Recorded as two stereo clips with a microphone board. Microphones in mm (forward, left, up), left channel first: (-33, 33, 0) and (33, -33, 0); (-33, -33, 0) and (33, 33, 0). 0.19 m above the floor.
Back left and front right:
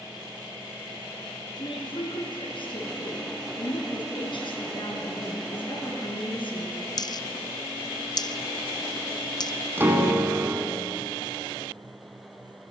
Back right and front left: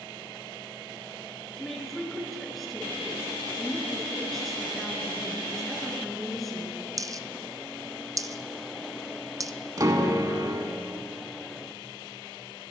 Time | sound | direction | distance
1.6 | a woman speaking | 135° left | 2.5 m
7.0 | a dropped coin | 95° left | 0.5 m
9.8 | a piano | 15° left | 1.0 m